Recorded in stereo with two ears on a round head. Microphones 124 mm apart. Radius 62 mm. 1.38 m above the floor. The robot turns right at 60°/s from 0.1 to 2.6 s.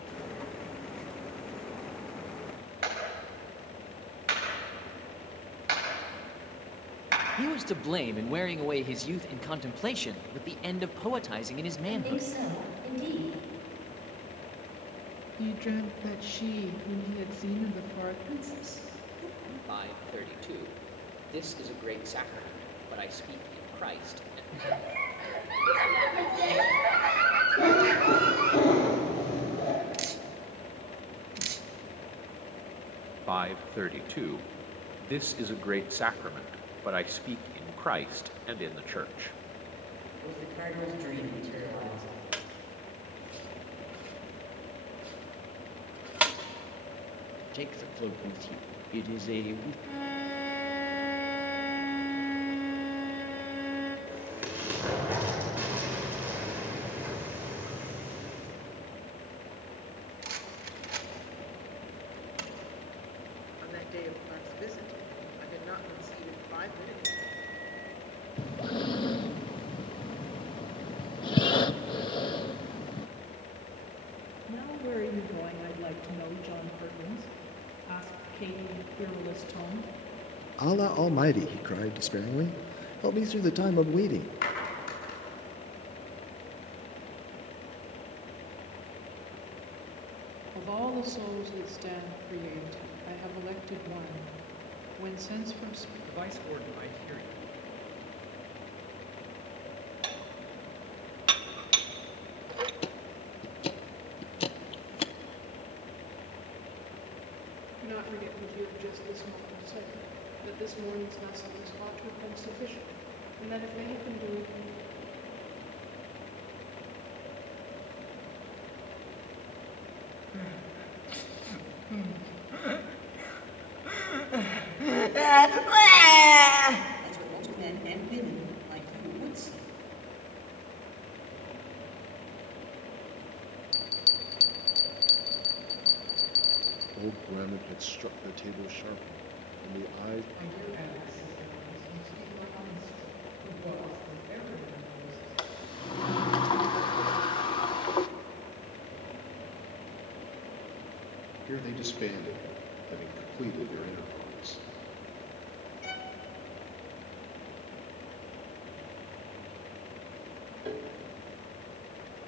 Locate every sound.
2.8 s a clap: 80° right, 7.5 m
7.4 s a man speaking: centre (ahead or behind), 0.7 m
11.9 s a woman speaking: 75° right (ahead or behind), 7.5 m
15.4 s a woman speaking: 70° left (ahead or behind), 1.4 m
18.3 s a woman speaking: 45° right (ahead or behind), 4 m
19.7 s a man speaking: 45° right (ahead or behind), 1.8 m
24.5 s a giggle: 70° right (ahead or behind), 1.5 m
27.6 s a cat meowing: 30° left (ahead or behind), 8 m
29.9 s dripping: 80° right, 0.8 m
33.3 s a man speaking: 15° right (ahead or behind), 0.8 m
40.2 s a man speaking: 85° right, 8 m
42.3 s a squeak: 10° right (ahead or behind), 1.0 m
47.5 s a man speaking: 60° left (ahead or behind), 1.1 m
49.9 s a violin: 10° left (ahead or behind), 1.9 m
54.1 s an explosion: 15° right (ahead or behind), 4 m
60.2 s a rattle: 70° right (ahead or behind), 2 m
63.6 s a woman speaking: 75° left (ahead or behind), 2 m
67.0 s a clink: 20° right (ahead or behind), 1.2 m
68.4 s breathing: 35° left (ahead or behind), 0.7 m
74.5 s a woman speaking: 60° left (ahead or behind), 1.8 m
80.6 s a man speaking: 60° left (ahead or behind), 0.7 m
84.4 s a clap: 65° left (ahead or behind), 9 m
90.5 s a woman speaking: 55° right (ahead or behind), 2 m
96.1 s a man speaking: 85° right, 2 m
100.0 s dishes clattering: 35° right (ahead or behind), 0.7 m
102.8 s ticking: 40° left (ahead or behind), 0.7 m
107.8 s a woman speaking: 60° right (ahead or behind), 3.5 m
120.3 s crying: 10° left (ahead or behind), 1.4 m
127.0 s a man speaking: 60° right (ahead or behind), 4 m
133.7 s a bell: 40° left (ahead or behind), 1.0 m
137.0 s a man speaking: 60° right (ahead or behind), 0.7 m
140.3 s a woman speaking: 75° right (ahead or behind), 6.5 m
145.4 s a sliding door: 35° left (ahead or behind), 0.8 m
151.5 s a man speaking: 50° left (ahead or behind), 2.5 m
155.8 s a violin: 80° left, 2.5 m
160.7 s a piano: 45° right (ahead or behind), 1.8 m